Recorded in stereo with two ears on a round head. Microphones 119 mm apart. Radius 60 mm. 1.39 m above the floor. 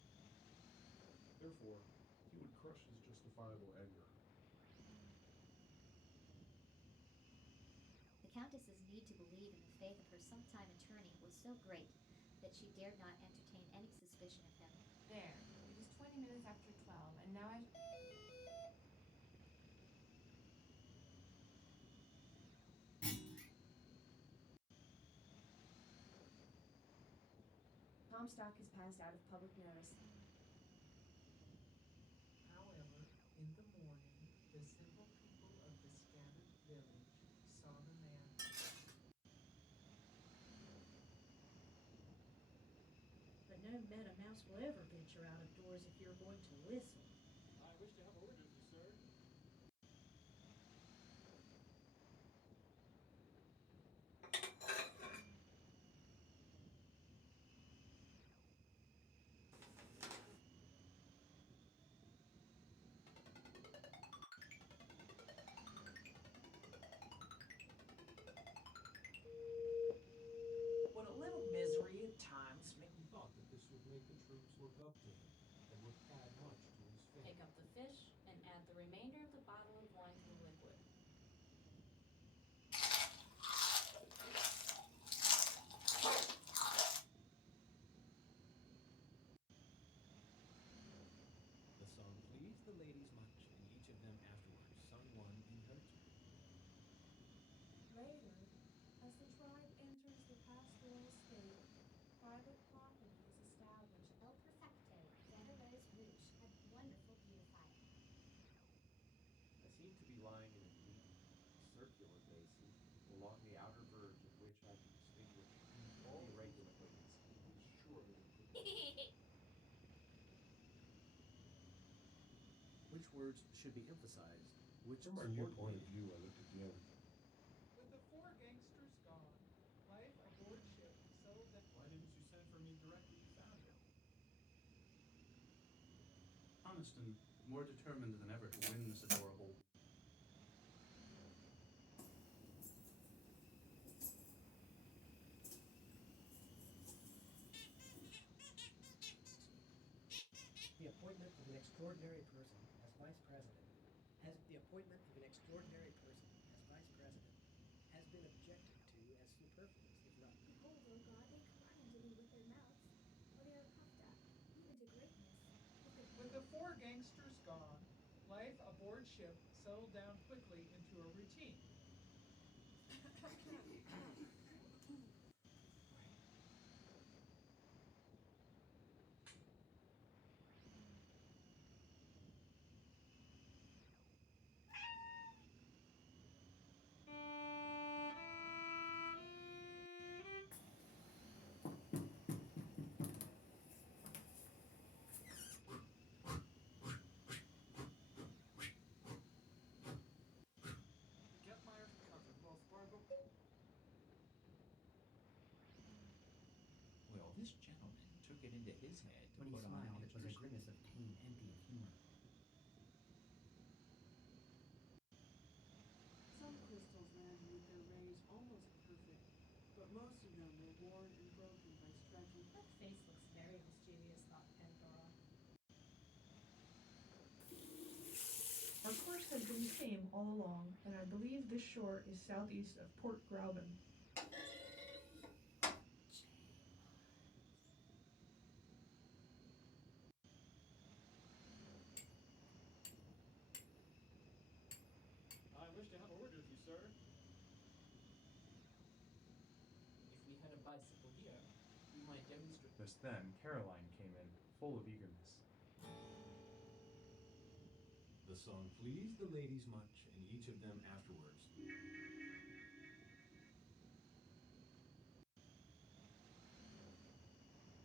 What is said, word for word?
Therefore, he would crush his justifiable anger. The Countess's need to believe in the faith of her sometime attorney was so great that she dared not entertain any suspicion of him. There. It is twenty minutes after twelve, and now I... Comstock has passed out of public notice. However, in the morning, the simple people of the scattered village saw the man. But no Meadow Mouse will ever venture out of doors if you're going to whistle. I wish to have orders, sir. What a little misery at times. He thought that this would make the troops look up to him and would add much to his fame. Pick up the fish and add the remainder of the bottle of wine to the liquid. The song pleased the ladies much, and each of them afterwards sung one in her turn. Later, as the tribe enters the pastoral state, private property is established. El Perfecto, Vanderlei Rouge, had wonderful beautifier. I seem to be lying in a deep, circular basin, along the outer verge of which I can distinguish all irregular waves. Surely. Which words should be emphasized? Which From our new point of view, I look at you. With the four gangsters gone, life aboard ship settled down. Why didn't you send for me directly you found him? Honeston, more determined than ever to win this adorable. The appointment of an extraordinary person as vice president has the appointment of an extraordinary person as vice president has been objected to as superfluous, if not. Behold, O God, they cry unto thee with their mouths, for they are puffed up, even to greatness. With the four gangsters gone, life aboard ship settled down quickly into a routine. Well, this gentleman took it into his head to when put he smiled, on it was a grimace of pain empty of humor. Some crystals ran with their rays almost perfect, but most of them were worn and broken by striking. That face looks very mischievous, thought Pandora. Our course has been the same all along, and I believe this shore is southeast of Port Gräuben. I wish to have a word with you, sir. If we had a bicycle here, we might demonstrate. Just then, Caroline came in, full of eagerness. The song pleased the ladies much, and each of them afterwards.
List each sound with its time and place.
1.4 s a man speaking: 50° left (ahead or behind), 1.0 m; by 4.2 s 5° left (ahead or behind), 1.7 m
8.2 s a woman speaking: centre (ahead or behind), 0.6 m
15.1 s a woman speaking: 10° right (ahead or behind), 1.1 m
17.7 s a doorbell: 50° left (ahead or behind), 0.8 m
23.0 s a clunk: 5° left (ahead or behind), 1.0 m
28.1 s a woman speaking: 40° left (ahead or behind), 1.2 m
32.4 s a woman speaking: 25° left (ahead or behind), 1.8 m
38.4 s dishes clattering: 25° right (ahead or behind), 0.9 m
43.5 s a woman speaking: 10° right (ahead or behind), 1.0 m
47.6 s a man speaking: 40° left (ahead or behind), 1.9 m
54.2 s dishes clattering: 60° left (ahead or behind), 1.1 m
59.5 s a crack: 20° right (ahead or behind), 0.9 m
63.1 s a ringtone: 45° left (ahead or behind), 1.5 m
69.2 s an alarm: 5° left (ahead or behind), 0.6 m
70.9 s a woman speaking: 20° right (ahead or behind), 1.5 m
73.0 s a man speaking: 35° right (ahead or behind), 1.2 m
77.2 s a woman speaking: 30° left (ahead or behind), 1.8 m
82.7 s chewing: 35° left (ahead or behind), 0.6 m
86.0 s a dog barking: 35° left (ahead or behind), 1.9 m
91.8 s a man speaking: 50° left (ahead or behind), 0.6 m
97.9 s a woman speaking: 35° left (ahead or behind), 2.0 m
104.2 s a woman speaking: 35° left (ahead or behind), 2 m
109.6 s a man speaking: 25° right (ahead or behind), 1.5 m
115.7 s a man speaking: 35° left (ahead or behind), 1.8 m
118.5 s a giggle: 35° left (ahead or behind), 1.9 m
122.9 s a man speaking: 35° right (ahead or behind), 0.6 m
125.0 s a man speaking: 40° left (ahead or behind), 1.2 m
127.8 s a woman speaking: 20° left (ahead or behind), 1.0 m
131.7 s a man speaking: 25° left (ahead or behind), 1.8 m
136.6 s a man speaking: 15° left (ahead or behind), 1.5 m
138.5 s tape being pulled: 55° right (ahead or behind), 0.7 m
142.0 s keys jangling: 25° left (ahead or behind), 1.3 m
147.5 s a squeak: 70° left (ahead or behind), 0.6 m
150.8 s a man speaking: 45° right (ahead or behind), 0.9 m
154.5 s a man speaking: 60° left (ahead or behind), 0.6 m
160.5 s a woman speaking: 70° left (ahead or behind), 0.9 m
166.2 s a woman speaking: 5° left (ahead or behind), 1.0 m
172.8 s throat clearing: 20° left (ahead or behind), 0.7 m
179.2 s dripping: 10° right (ahead or behind), 1.3 m
184.7 s a cat meowing: 25° left (ahead or behind), 1.0 m
187.1 s a violin: 50° left (ahead or behind), 1.2 m
190.5 s knocking: 65° left (ahead or behind), 0.6 m
195.7 s a whoosh: 35° left (ahead or behind), 1.8 m
201.3 s a man speaking: 5° left (ahead or behind), 1.5 m
203.1 s a cowbell: 30° left (ahead or behind), 0.9 m
207.1 s a man speaking: 50° left (ahead or behind), 0.8 m
209.4 s a man speaking: 15° left (ahead or behind), 1.1 m
216.3 s a woman speaking: 40° left (ahead or behind), 1.9 m
222.5 s a woman speaking: 85° left, 0.8 m
227.4 s a running tap: 45° left (ahead or behind), 0.6 m
228.8 s a woman speaking: 65° right (ahead or behind), 0.7 m
234.2 s a clunk: 20° left (ahead or behind), 1.6 m
236.1 s whispering: 30° left (ahead or behind), 0.9 m
242.0 s hammering: 35° left (ahead or behind), 1.6 m
245.5 s a man speaking: 25° left (ahead or behind), 1.5 m
250.1 s a woman speaking: 35° left (ahead or behind), 1.9 m
252.8 s a man speaking: 5° left (ahead or behind), 0.6 m
255.8 s a guitar: 45° left (ahead or behind), 0.9 m
258.2 s a man speaking: 35° right (ahead or behind), 1.0 m
261.6 s a ringtone: centre (ahead or behind), 0.7 m